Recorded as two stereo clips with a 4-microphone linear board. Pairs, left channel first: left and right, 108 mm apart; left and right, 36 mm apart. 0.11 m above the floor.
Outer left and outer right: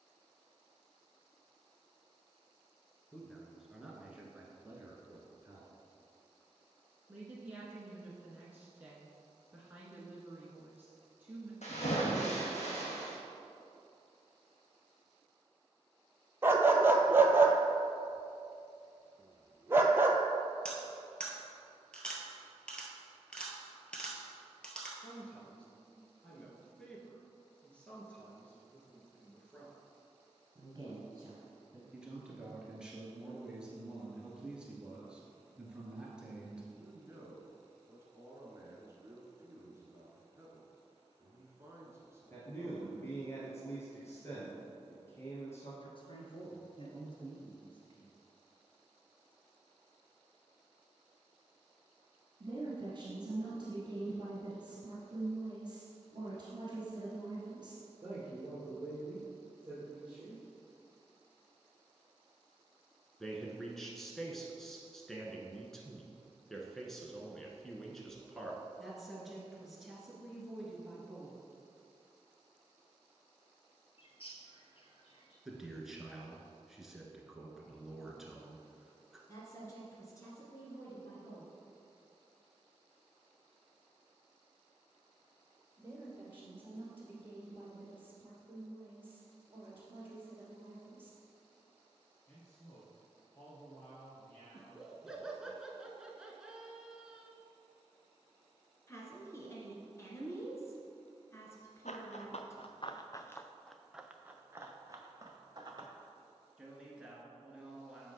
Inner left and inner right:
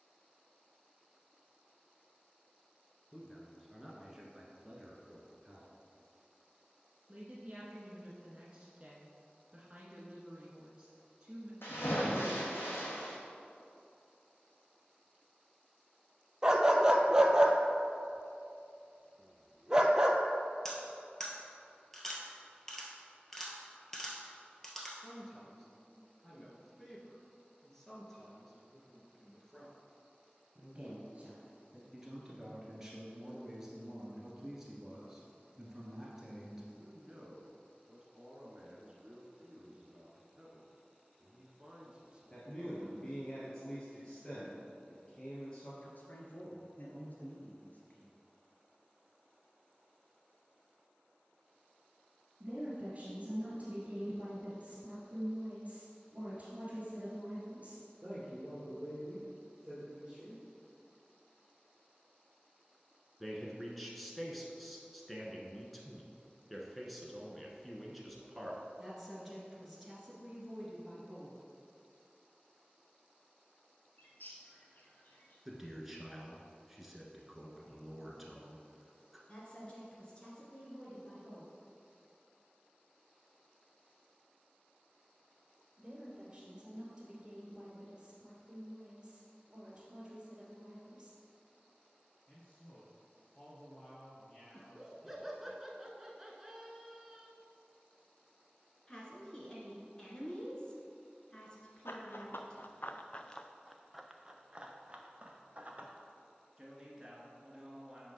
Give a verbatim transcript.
Food values are not measured by clutter or totality. Late in the afternoon of the next day, behind a livery horse, two men Sometimes I met with favor, and sometimes with look in the frown. He talked about and showed more ways than one how pleased he was, and from that day until Couldn't know what are a man's real feelings about heaven when he finds At himself there. noon, being at its least extent, it came and stuck its face forward. and almost immediately disappeared. Their affections are not to be gained by a bit of sparkling lace or a tawdry set of rivals. Thank you, Uncle Wiggily, said Peachtree. They had reached stasis, standing knee to knee, their faces only a few inches apart. That subject was tacitly avoided by both. The dear child, she said to Cope in a lower tone. That subject was tacitly avoided by both. Their affections are not to be gained by a bit of sparkling lace or a tawdry set of rivals. And smoked, all the while meows piteously. Hasn't he any enemies? Asked Peter Rabbit. Joe leaped out, holding on the ladder.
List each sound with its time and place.
3.1 s a man speaking: 5° left (ahead or behind), 1.5 m; by 5.8 s 30° right (ahead or behind), 1.5 m
7.1 s a woman speaking: 15° right (ahead or behind), 1.2 m
11.6 s a splash: 75° left (ahead or behind), 1.9 m
16.4 s a dog barking: 20° right (ahead or behind), 0.6 m
20.6 s cutlery clinking: 10° left (ahead or behind), 1.3 m
25.0 s a man speaking: 10° left (ahead or behind), 1.7 m
30.6 s a man speaking: 25° right (ahead or behind), 2 m
31.9 s a man speaking: 10° right (ahead or behind), 1.8 m
36.7 s a man speaking: 25° right (ahead or behind), 1.6 m
42.3 s a man speaking: 20° left (ahead or behind), 2 m
45.8 s a man speaking: 45° left (ahead or behind), 1.8 m
52.4 s a woman speaking: 40° right (ahead or behind), 1.8 m
58.0 s a man speaking: 15° right (ahead or behind), 2 m
63.2 s a man speaking: 5° left (ahead or behind), 1.1 m
68.8 s a woman speaking: centre (ahead or behind), 1.8 m
74.0 s a bird: 55° left (ahead or behind), 1.3 m
75.5 s a man speaking: 5° right (ahead or behind), 1.2 m
79.3 s a woman speaking: 30° left (ahead or behind), 2 m
85.8 s a woman speaking: 15° right (ahead or behind), 2.5 m
92.3 s a man speaking: 25° left (ahead or behind), 2.0 m
94.5 s laughter: 5° right (ahead or behind), 1.1 m
98.9 s a woman speaking: 25° left (ahead or behind), 1.6 m
101.8 s running footsteps: 80° left, 0.9 m; by 105.9 s 35° right (ahead or behind), 1.6 m
106.6 s a man speaking: 10° right (ahead or behind), 1.7 m